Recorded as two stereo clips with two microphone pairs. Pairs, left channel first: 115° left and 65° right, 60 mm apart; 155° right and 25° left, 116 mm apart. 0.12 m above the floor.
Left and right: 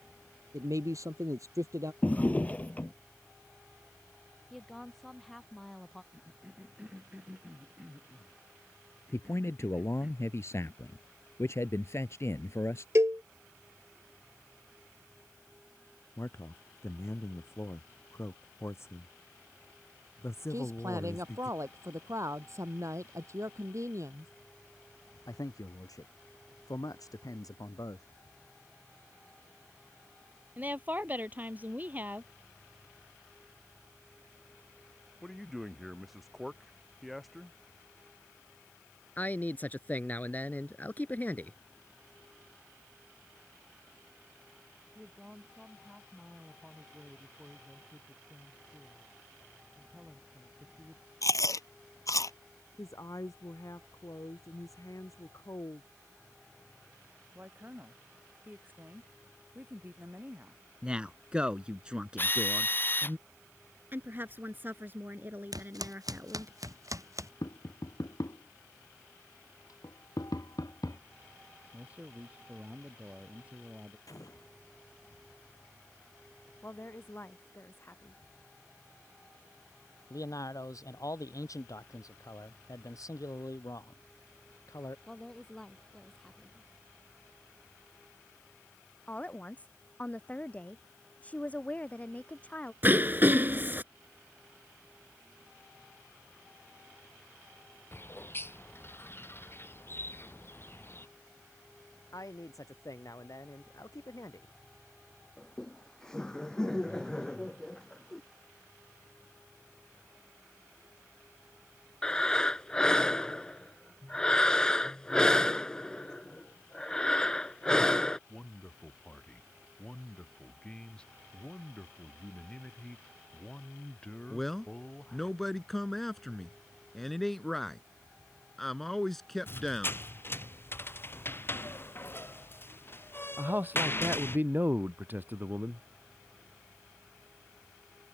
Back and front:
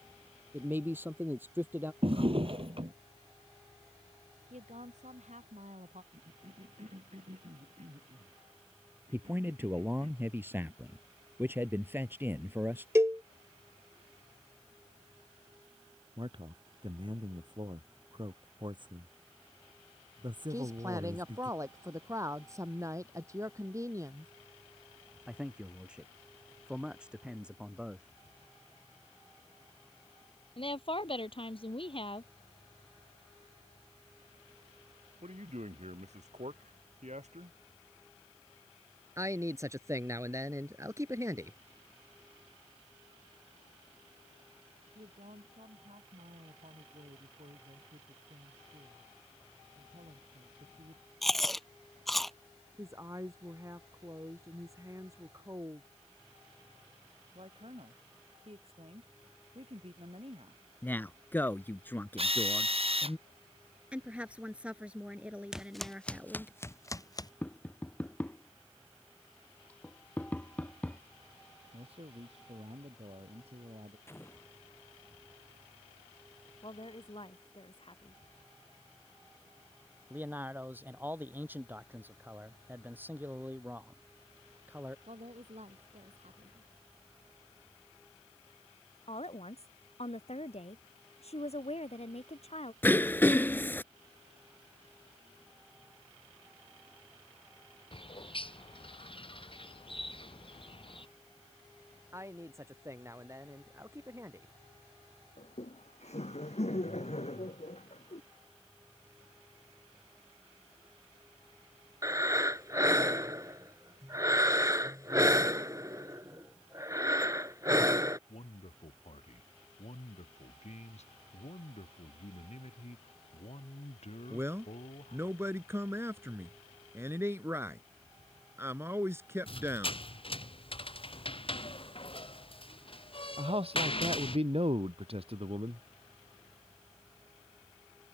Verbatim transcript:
It may be something that's drifted out. He had gone some half mile apart. He pointed to a long, heavy sapling, which had been fetched in for us. Markov, demanding the floor, croaked hoarsely. The Civil He's planning a frolic for the crowd some night at your convenience. I thank your lordship, for much depends upon both. And they have far better times than we have. What are you doing here, Missus Cork? He asked her. I need such a thing now and then, and I'll keep it handy. He had gone some half mile upon his way before he ventured to change school, and Helen felt that he would... His eyes were half closed, and his hands were cold. Why, Colonel, he exclaimed, we can beat them anyhow. Now, go, you drunken dog. And, and perhaps one suffers more in Italy than in America, wouldn't Mercer reached around the door into the laboratory. While there is life, there is happiness. Leonardo's and all the ancient doctrines of color had been singularly wrong. Color. While there is life, there is happiness. All at once, on the third day, she was aware that a naked child... I need such a thing now and then, and I'll keep it handy. Wonderful party, wonderful games, wonderful unanimity, wonderful... Well, nobody come after me, and it ain't right. I'm always kept down. A house like that would be knowed, protested the woman.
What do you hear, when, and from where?
0.5 s a man speaking: 45° right
2.0 s a drawer: 55° left
4.5 s a woman speaking: 25° left
6.1 s a cough: 5° left
9.1 s a man speaking: 90° left
12.9 s a cowbell: 40° right
16.2 s a man speaking: 70° left
20.5 s a woman speaking: 40° right
25.3 s a man speaking: 105° left
30.6 s a woman speaking: 125° right
35.2 s a man speaking: 20° left
39.2 s a man speaking: 75° left
45.0 s a woman speaking: 10° left
51.2 s chewing: 120° left
52.8 s a woman speaking: 85° left
57.4 s a woman speaking: 10° right
60.8 s a man speaking: 115° right
62.2 s a drill: 60° left
63.9 s a woman speaking: 50° right
65.5 s footsteps: 60° right; by 67.3 s 100° right
67.4 s tapping: 125° left
71.7 s a man speaking: straight ahead
74.1 s an explosion: 135° left
76.6 s a woman speaking: 165° left
80.1 s a man speaking: 95° left
85.1 s a woman speaking: 35° left
89.1 s a woman speaking: straight behind
92.8 s throat clearing: 100° right
97.9 s a bird: 165° left
102.1 s a man speaking: 90° left
105.4 s laughter: 170° right
112.0 s breathing: 50° left
118.3 s a man speaking: 175° right
124.3 s a man speaking: 40° left
129.5 s a squeak: 165° left
133.4 s a man speaking: 10° right